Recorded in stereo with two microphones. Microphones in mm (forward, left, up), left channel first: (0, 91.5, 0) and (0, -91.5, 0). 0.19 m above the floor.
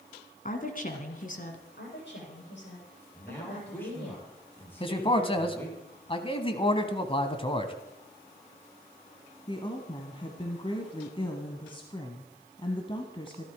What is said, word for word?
Are there chatting, he said. Are there chatting, he said. Now, his report says, I gave the order to apply the torch. The old man had been gravely ill in the spring, and the doctors had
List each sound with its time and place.
0.5 s a woman speaking: 50° left (ahead or behind), 1.8 m
1.8 s a woman speaking: 75° left (ahead or behind), 8 m
3.1 s a man speaking: 10° left (ahead or behind), 5 m
4.8 s a man speaking: 30° left (ahead or behind), 1.1 m
9.5 s a woman speaking: 30° left (ahead or behind), 1.2 m